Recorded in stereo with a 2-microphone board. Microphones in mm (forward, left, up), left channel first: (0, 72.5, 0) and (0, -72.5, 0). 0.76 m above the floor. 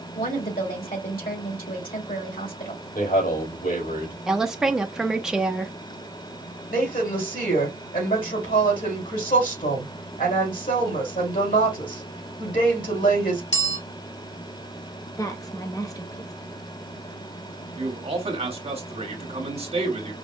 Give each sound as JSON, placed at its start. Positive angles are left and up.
{"t": 0.1, "sound": "a woman speaking", "side_deg": 80, "distance_m": 2.5}
{"t": 3.0, "sound": "a man speaking", "side_deg": 75, "distance_m": 3.0}
{"t": 4.3, "sound": "a woman speaking", "side_deg": -5, "distance_m": 0.7}
{"t": 6.7, "sound": "a woman speaking", "side_deg": 80, "distance_m": 3.5}
{"t": 13.5, "sound": "a bell", "side_deg": 50, "distance_m": 1.9}
{"t": 15.2, "sound": "a woman speaking", "side_deg": 25, "distance_m": 0.9}
{"t": 17.8, "sound": "a man speaking", "side_deg": -45, "distance_m": 1.8}